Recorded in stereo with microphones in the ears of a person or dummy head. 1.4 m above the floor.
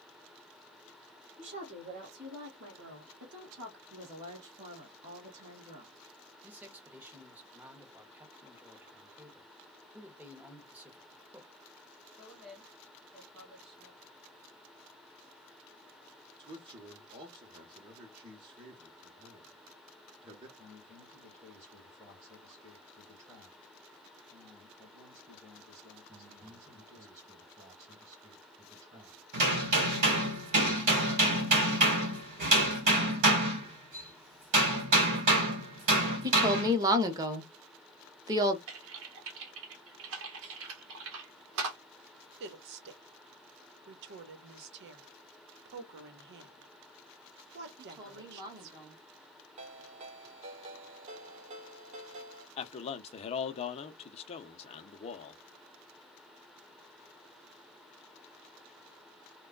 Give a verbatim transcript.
You shall do what else you like, my girl, but don't talk of me as a large farmer all the time drunk. This expedition was commanded by Captain George Vancouver, who had been on the Pacific before. Go ahead and publish me. Switzerland also has another chief's favorite for Helen. Tibet. When we came to the place where the fox had escaped through the trap, and at once began to slap his hands in the place where the fox had escaped through the trap. You told me long ago. The old... Fiddlestick, retorted Miss Terry, poker in hand. What you told me long ago. After lunch, they had all gone out to the stones and the wall.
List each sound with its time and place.
1.4 s a woman speaking: 45° right (ahead or behind), 1.8 m; by 3.8 s 60° right (ahead or behind), 0.9 m
3.9 s a woman speaking: 35° right (ahead or behind), 1.1 m
6.4 s a man speaking: 5° right (ahead or behind), 0.9 m
12.2 s a woman speaking: centre (ahead or behind), 1.6 m
16.4 s a man speaking: 25° right (ahead or behind), 0.9 m
20.6 s a man speaking: 5° right (ahead or behind), 1.4 m
26.1 s a man speaking: 25° right (ahead or behind), 1.3 m
29.3 s hammering: 45° right (ahead or behind), 2 m
36.2 s a woman speaking: 15° right (ahead or behind), 0.9 m
38.7 s typing on a keyboard: 65° right (ahead or behind), 1.0 m
42.4 s a woman speaking: 55° right (ahead or behind), 1.0 m
47.8 s a woman speaking: 25° right (ahead or behind), 1.4 m
49.6 s a ringtone: 35° right (ahead or behind), 0.8 m
52.6 s a man speaking: 35° left (ahead or behind), 0.7 m